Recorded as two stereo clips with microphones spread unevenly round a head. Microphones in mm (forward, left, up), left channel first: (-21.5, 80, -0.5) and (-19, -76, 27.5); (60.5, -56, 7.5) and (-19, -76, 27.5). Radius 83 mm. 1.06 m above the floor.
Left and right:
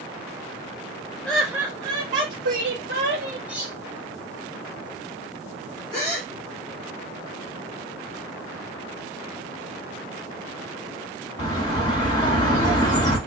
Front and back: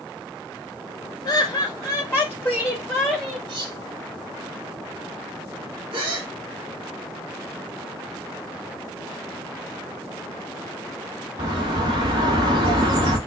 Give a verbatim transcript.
That's pretty funny.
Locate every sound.
1.2 s laughter: 15° left, 0.8 m; by 3.4 s 65° right, 1.6 m
3.5 s cutlery clinking: 170° right, 1.8 m
5.9 s a gasp: 175° left, 3 m
11.4 s a bird: 155° left, 1.9 m